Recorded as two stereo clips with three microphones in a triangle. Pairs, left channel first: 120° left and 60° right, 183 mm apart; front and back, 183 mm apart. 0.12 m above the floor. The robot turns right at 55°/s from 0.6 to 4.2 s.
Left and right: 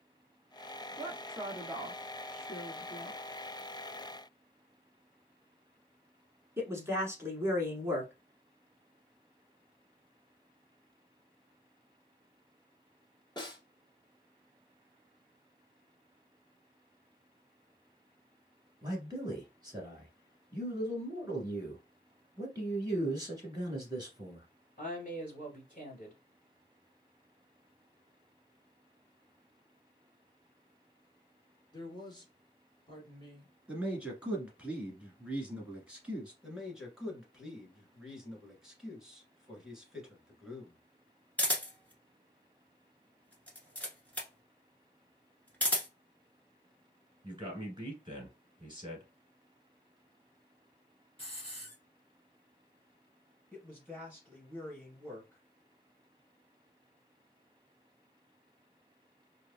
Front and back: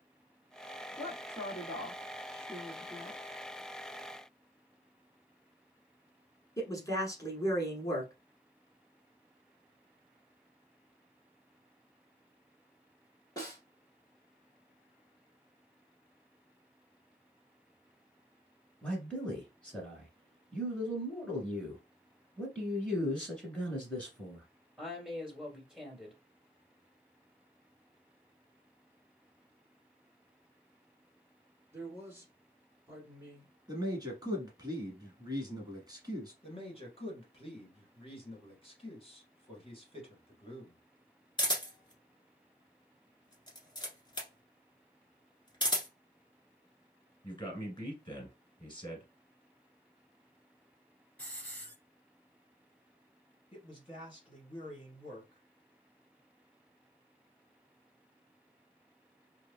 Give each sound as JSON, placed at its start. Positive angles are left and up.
{"t": 1.0, "sound": "a woman speaking", "azimuth_deg": -45, "distance_m": 1.0}
{"t": 6.6, "sound": "a man speaking", "azimuth_deg": -20, "distance_m": 1.1}
{"t": 13.4, "sound": "a snare drum", "azimuth_deg": 65, "distance_m": 1.5}
{"t": 18.8, "sound": "a man speaking", "azimuth_deg": -75, "distance_m": 1.1}
{"t": 24.8, "sound": "a woman speaking", "azimuth_deg": 95, "distance_m": 1.9}
{"t": 31.7, "sound": "a man speaking", "azimuth_deg": 125, "distance_m": 1.4}
{"t": 33.7, "sound": "a man speaking", "azimuth_deg": -135, "distance_m": 1.3}
{"t": 36.4, "sound": "a man speaking", "azimuth_deg": 25, "distance_m": 1.4}
{"t": 41.4, "sound": "a camera shutter", "azimuth_deg": 45, "distance_m": 1.1}
{"t": 47.2, "sound": "a man speaking", "azimuth_deg": -30, "distance_m": 1.5}
{"t": 51.2, "sound": "a hiss", "azimuth_deg": 80, "distance_m": 2.0}
{"t": 53.5, "sound": "a man speaking", "azimuth_deg": 45, "distance_m": 2.0}